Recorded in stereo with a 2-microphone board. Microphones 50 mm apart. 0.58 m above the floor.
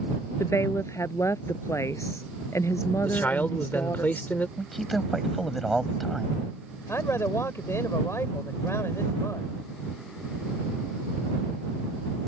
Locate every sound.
0.4 s a woman speaking: 75° left (ahead or behind)
3.0 s a man speaking: 35° left (ahead or behind)
4.6 s a man speaking: 5° left (ahead or behind)
6.9 s a man speaking: 70° left (ahead or behind)